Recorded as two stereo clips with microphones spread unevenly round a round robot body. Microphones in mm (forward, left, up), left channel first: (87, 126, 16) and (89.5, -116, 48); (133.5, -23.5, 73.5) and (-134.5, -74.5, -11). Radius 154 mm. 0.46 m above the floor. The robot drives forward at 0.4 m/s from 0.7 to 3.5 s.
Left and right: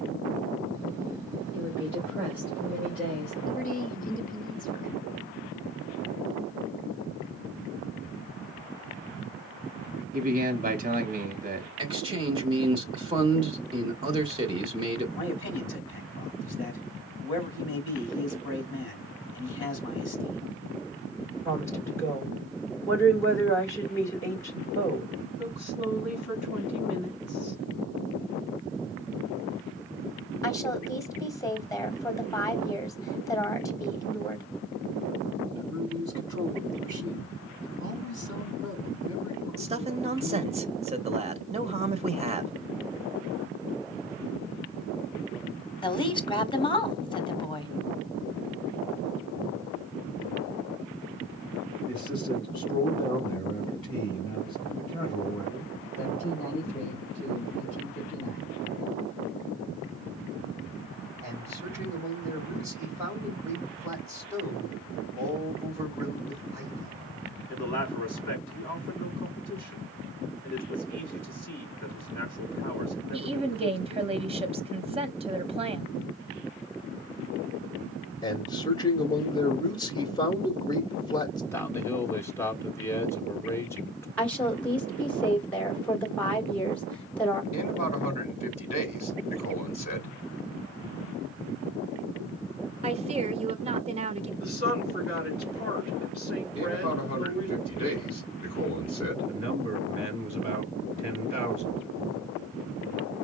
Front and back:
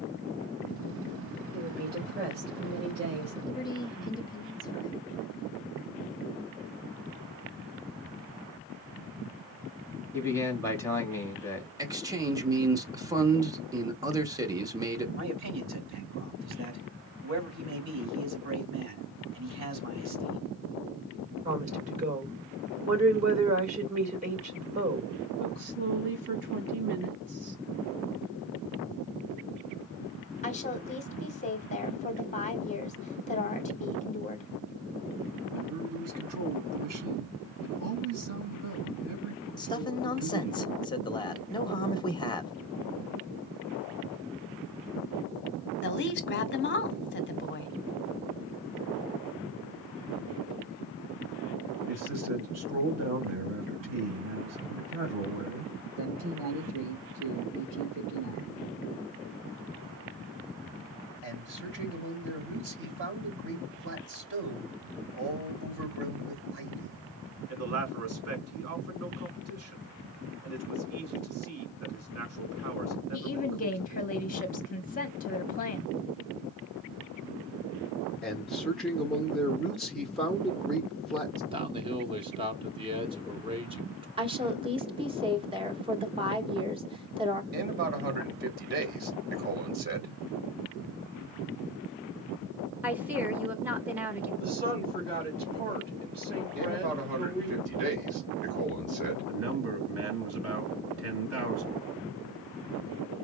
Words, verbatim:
He would be depressed for many days. Pretty independent woman. He began by telling me that exchange means funds in other cities made... My opinion, said Bancroft, is that wherever he may be, he is a brave man, and he has my esteem. I promised him to go, wondering whether I should meet an ancient foe. Look slowly for twenty minutes. I shall at least be safe there for the five years that are to be endured. Never lose control of the machine. It'll always sound better whenever you... Stuff and nonsense, said the lad. No harm if we have. The leaves grab them all, said the boy. The assistant strolled down there after tea and asked casual way. seventeen ninety-three to eighteen fifty-nine. And searching among their roots, he found a great flat stone, all overgrown with ivy. In the latter respect, he offered no competition, and it was easy to see that his natural powers had never He even gained her ladyship's consent to their plan. And searching among their roots, he found a great flat... Down the hill they stopped at the edge of a raging... I shall at least be safe there for the five years that are... In about one hundred fifty days, the Colon said. I fear you have not been out again. The sun forgot its part in Saint In about one hundred fifty days, the Colon said. The number of men was about ten thousand.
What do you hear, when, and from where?
1.5 s a woman speaking: 175° right, 1.9 m
3.5 s a woman speaking: 100° left, 0.9 m
10.1 s a man speaking: 95° right, 1.1 m
11.8 s a man speaking: 155° right, 1.2 m
15.2 s a man speaking: 160° left, 2 m
21.4 s a woman speaking: 160° left, 1.8 m
25.4 s a woman speaking: 150° left, 3 m
30.4 s a woman speaking: 75° left, 1.2 m
35.5 s a man speaking: 165° left, 3 m
39.6 s a man speaking: 85° right, 0.7 m
45.8 s a woman speaking: 55° left, 1.0 m
51.8 s a man speaking: 175° left, 3 m
56.0 s a man speaking: 150° left, 2.5 m
61.2 s a man speaking: 170° right, 2.5 m
67.5 s a man speaking: 170° left, 3.5 m
73.1 s a woman speaking: 45° right, 0.7 m
78.2 s a man speaking: 130° left, 0.9 m
81.5 s a man speaking: 155° left, 0.9 m
84.2 s a woman speaking: 165° left, 1.2 m
87.5 s a man speaking: 150° left, 1.6 m
92.8 s a woman speaking: 140° right, 0.7 m
94.4 s a woman speaking: 155° left, 2.5 m
96.5 s a man speaking: 150° left, 1.9 m
99.3 s a man speaking: 175° right, 3 m